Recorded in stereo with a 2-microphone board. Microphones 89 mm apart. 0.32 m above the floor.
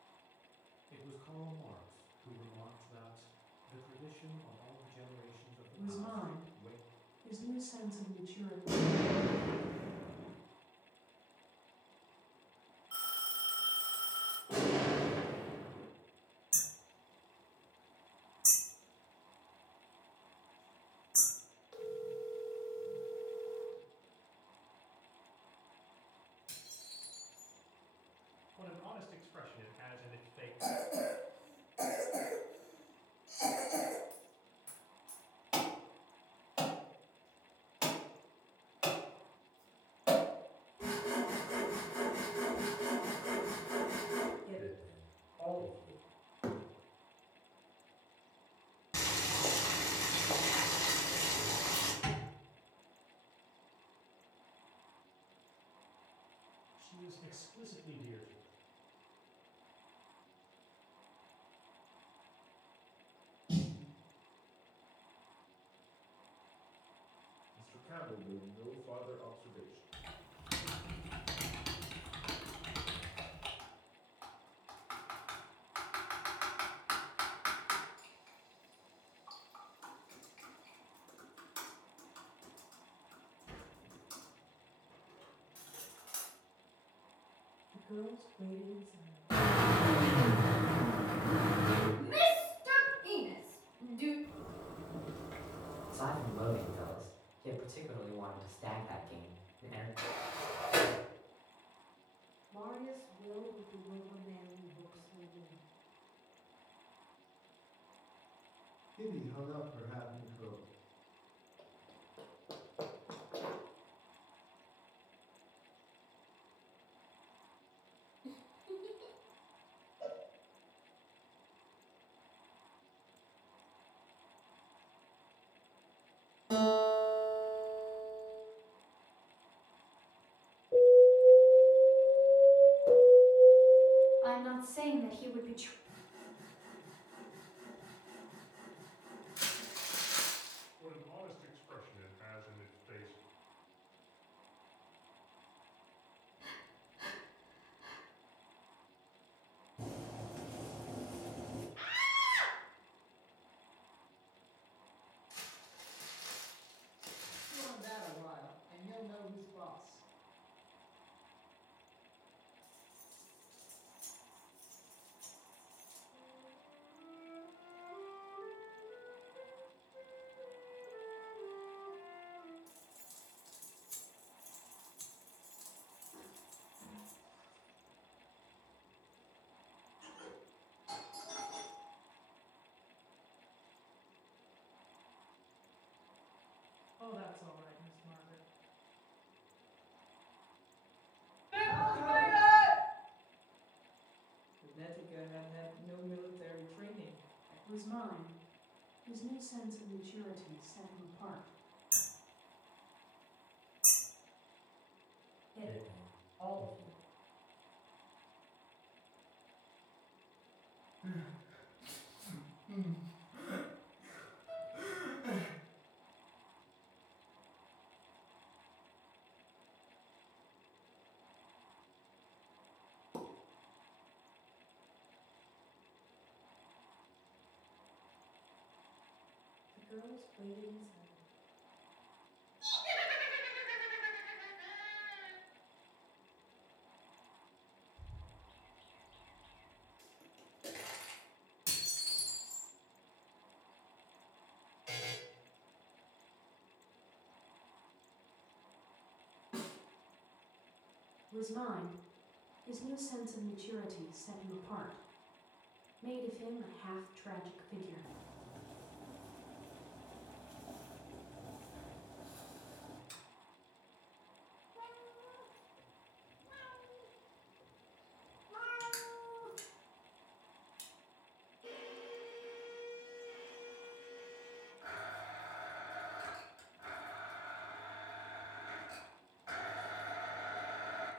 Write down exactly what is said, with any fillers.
It was Karl Marx who remarked that the tradition of all the generations of the was mine. His new sense of maturity. What an honest expression it has in its face. She was explicitly dear to me. Mister Campbell made no further observation. The girls waited in silence. Mister Penis! Do... Aside from loading, fellas, he had particularly wanted to stack that game and enter. Marius will with the Wilbermann books in. Kitty hung up her hat and coat. I'm not saying that he would be true. What an honest expression it has in its face. Run that a while, and you'll know who's boss. Oh, that's all right, Miss Margaret. Venetica had had no military training. It was mine. His new sense of maturity set him apart. Editing. All of you. The girls waited in silence. Was mine. His new sense of maturity set him apart, made of him a half-tragic figure.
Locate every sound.
0.9 s a man speaking: 25° left (ahead or behind), 0.9 m
5.8 s a woman speaking: centre (ahead or behind), 1.2 m
8.7 s an explosion: 35° right (ahead or behind), 1.0 m
12.9 s a phone ringing: 55° left (ahead or behind), 0.9 m
14.5 s an explosion: 20° right (ahead or behind), 1.4 m
16.5 s hammering: 30° right (ahead or behind), 0.7 m
21.7 s a phone ringing: centre (ahead or behind), 0.6 m
26.5 s dishes clattering: 40° right (ahead or behind), 0.9 m
28.6 s a man speaking: 5° right (ahead or behind), 1.2 m
30.6 s a cough: 25° left (ahead or behind), 0.9 m
34.1 s a dropped coin: 10° left (ahead or behind), 1.1 m
35.5 s an alarm: 10° right (ahead or behind), 1.7 m
40.8 s sawing: 10° left (ahead or behind), 1.5 m
44.5 s a woman speaking: 15° left (ahead or behind), 1.0 m
46.4 s a thud: 35° right (ahead or behind), 0.6 m
48.9 s boiling: 35° left (ahead or behind), 0.5 m
52.0 s tapping: 15° left (ahead or behind), 1.4 m
56.8 s a man speaking: 30° right (ahead or behind), 1.2 m
63.5 s a snare drum: 65° right (ahead or behind), 0.9 m
67.5 s a man speaking: 10° left (ahead or behind), 0.9 m
69.9 s typing on a keyboard: 5° left (ahead or behind), 0.6 m
73.6 s typing on a keyboard: 20° right (ahead or behind), 0.6 m
78.0 s dripping: 10° left (ahead or behind), 1.2 m
79.8 s typing on a keyboard: 60° right (ahead or behind), 1.0 m
83.5 s a sliding door: 40° right (ahead or behind), 1.7 m
85.5 s cutlery clinking: 10° left (ahead or behind), 0.8 m
87.7 s a woman speaking: 15° left (ahead or behind), 1.0 m
89.3 s a drill: 50° left (ahead or behind), 0.9 m
92.0 s a shout: 30° right (ahead or behind), 1.0 m
94.2 s a zipper: centre (ahead or behind), 0.7 m
95.9 s a man speaking: 40° right (ahead or behind), 1.2 m
100.0 s a sliding door: 20° left (ahead or behind), 1.2 m
102.5 s a woman speaking: 30° right (ahead or behind), 1.4 m
109.0 s a man speaking: 30° left (ahead or behind), 1.7 m
111.6 s running footsteps: 60° left (ahead or behind), 0.6 m; by 113.6 s 15° left (ahead or behind), 0.9 m
118.2 s a giggle: 60° right (ahead or behind), 1.0 m
120.0 s a cowbell: 25° left (ahead or behind), 1.1 m
126.5 s a guitar: 65° right (ahead or behind), 0.7 m
130.7 s an alarm: 35° left (ahead or behind), 1.6 m
134.2 s a woman speaking: 5° right (ahead or behind), 1.4 m
135.8 s sawing: 15° right (ahead or behind), 1.7 m
139.4 s crumpling: 45° left (ahead or behind), 0.6 m
140.8 s a man speaking: 5° right (ahead or behind), 1.6 m
146.4 s breathing: 75° right (ahead or behind), 1.1 m
149.8 s boiling: 20° right (ahead or behind), 1.1 m
151.8 s a scream: 20° left (ahead or behind), 0.9 m
155.3 s crumpling: 45° left (ahead or behind), 0.6 m
157.5 s a woman speaking: centre (ahead or behind), 0.9 m
162.6 s keys jangling: 50° right (ahead or behind), 1.5 m
166.1 s a flute: 30° left (ahead or behind), 1.1 m
172.7 s keys jangling: 5° right (ahead or behind), 0.5 m
176.1 s a toilet flushing: 35° left (ahead or behind), 1.1 m
180.9 s a doorbell: 10° right (ahead or behind), 1.9 m
187.0 s a woman speaking: 20° right (ahead or behind), 0.9 m
191.5 s a shout: 5° left (ahead or behind), 1.6 m
194.6 s a woman speaking: centre (ahead or behind), 0.9 m
197.7 s a woman speaking: 20° left (ahead or behind), 1.4 m
201.9 s hammering: 20° right (ahead or behind), 0.7 m
205.6 s a woman speaking: centre (ahead or behind), 1.8 m
211.0 s crying: 5° left (ahead or behind), 1.6 m
214.5 s a piano: 5° left (ahead or behind), 0.7 m
223.1 s a pop: 65° right (ahead or behind), 0.5 m
229.7 s a woman speaking: centre (ahead or behind), 0.9 m
232.6 s laughter: 5° right (ahead or behind), 1.4 m
238.0 s a bird: 10° right (ahead or behind), 0.7 m
240.0 s a pop: centre (ahead or behind), 0.8 m
241.7 s dishes clattering: 40° right (ahead or behind), 0.9 m
244.9 s a buzzer: 10° right (ahead or behind), 1.4 m
249.5 s a snare drum: 10° left (ahead or behind), 1.0 m
251.3 s a woman speaking: 5° right (ahead or behind), 1.2 m
258.0 s boiling: 15° right (ahead or behind), 0.7 m
263.1 s a finger snap: 5° left (ahead or behind), 1.7 m
264.8 s a cat meowing: 65° left (ahead or behind), 0.8 m
268.8 s crushing: 40° left (ahead or behind), 0.6 m
271.6 s a violin: 80° right, 0.9 m
274.8 s a blender: 40° right (ahead or behind), 0.8 m